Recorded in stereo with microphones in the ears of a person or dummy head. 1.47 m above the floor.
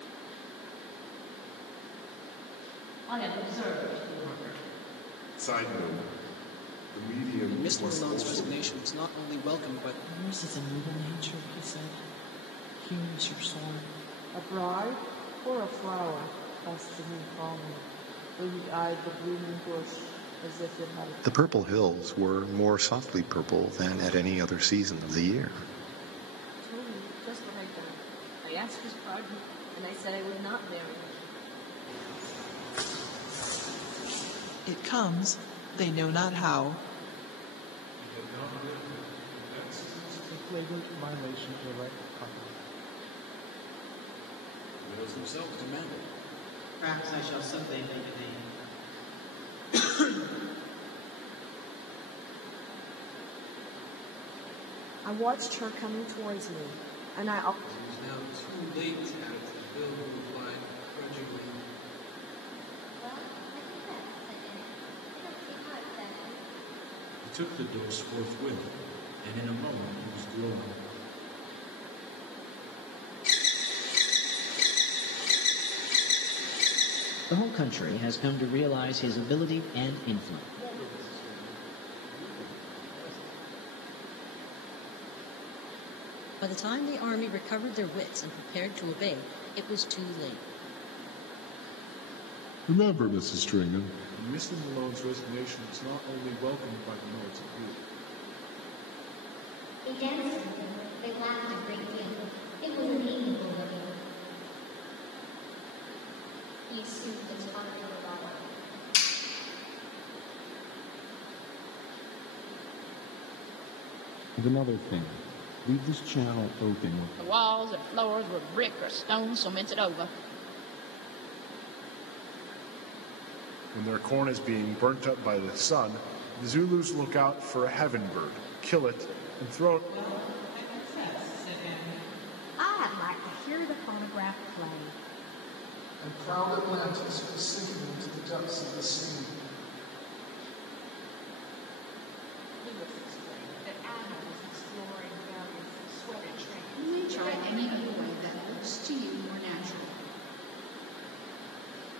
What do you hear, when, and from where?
3.1 s a woman speaking: 10° left (ahead or behind), 9.5 m
5.4 s a man speaking: 65° left (ahead or behind), 3.5 m
7.5 s a man speaking: 65° left (ahead or behind), 1.5 m
10.1 s a woman speaking: 40° left (ahead or behind), 1.3 m
14.3 s a woman speaking: 15° right (ahead or behind), 1.2 m
21.2 s a man speaking: 65° right (ahead or behind), 0.5 m
26.6 s a woman speaking: 20° right (ahead or behind), 1.9 m
31.9 s footsteps: 5° left (ahead or behind), 6 m; by 34.6 s 45° left (ahead or behind), 4.5 m
34.7 s a woman speaking: 85° left, 0.6 m
38.0 s a man speaking: 40° right (ahead or behind), 4.5 m
40.3 s a man speaking: 25° right (ahead or behind), 1.3 m
44.8 s a man speaking: 50° left (ahead or behind), 2.5 m
46.8 s a man speaking: 85° left, 4 m
49.7 s a cough: 85° left, 2.5 m
55.0 s a woman speaking: 10° right (ahead or behind), 1.0 m
57.6 s a man speaking: 90° left, 4.5 m
63.0 s a woman speaking: centre (ahead or behind), 3.5 m
67.2 s a man speaking: 70° right (ahead or behind), 3.5 m
73.2 s an alarm: 50° left (ahead or behind), 5 m
77.3 s a man speaking: 50° left (ahead or behind), 0.7 m
80.5 s a man speaking: 15° left (ahead or behind), 4.5 m
86.4 s a woman speaking: 45° left (ahead or behind), 0.8 m
92.7 s a man speaking: 90° left, 0.6 m
94.2 s a man speaking: 50° right (ahead or behind), 1.0 m
99.8 s a woman speaking: 50° left (ahead or behind), 5.5 m
106.7 s a woman speaking: 20° left (ahead or behind), 6 m
109.0 s a clap: 70° left (ahead or behind), 2.5 m
114.4 s a man speaking: 70° left (ahead or behind), 0.5 m
117.2 s a woman speaking: 35° right (ahead or behind), 0.6 m
123.7 s a man speaking: 45° right (ahead or behind), 0.8 m
129.9 s a woman speaking: 45° left (ahead or behind), 9.5 m
132.6 s a woman speaking: 80° left, 1.2 m
136.0 s a woman speaking: 30° left (ahead or behind), 8 m
142.6 s a woman speaking: centre (ahead or behind), 4.5 m
146.8 s a woman speaking: 85° right, 3 m